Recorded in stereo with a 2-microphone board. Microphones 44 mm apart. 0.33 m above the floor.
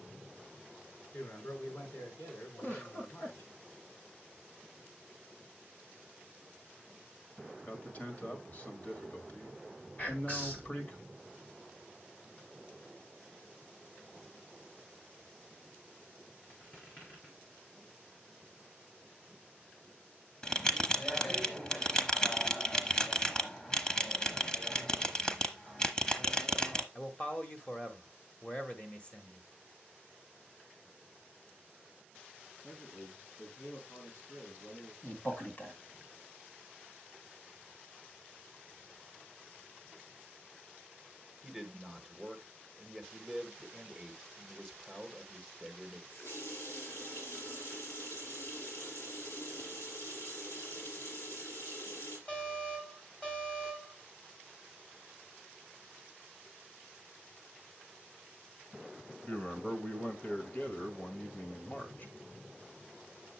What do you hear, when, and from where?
1.1 s a man speaking: 75° left (ahead or behind), 3.5 m
2.6 s a giggle: 65° left (ahead or behind), 7.5 m
7.7 s a man speaking: 40° left (ahead or behind), 1.8 m
10.0 s whispering: 35° left (ahead or behind), 3.5 m
16.4 s a squeak: 35° left (ahead or behind), 4 m
20.4 s a bell: 20° left (ahead or behind), 1.1 m
26.9 s a man speaking: 30° left (ahead or behind), 1.2 m
32.6 s a man speaking: 70° left (ahead or behind), 3.5 m
35.0 s a man speaking: 45° left (ahead or behind), 2.5 m
41.4 s a man speaking: 5° left (ahead or behind), 1.5 m
46.1 s a running tap: 80° left, 3.5 m
52.3 s an alarm: 25° left (ahead or behind), 3 m
59.3 s a man speaking: 40° left (ahead or behind), 1.2 m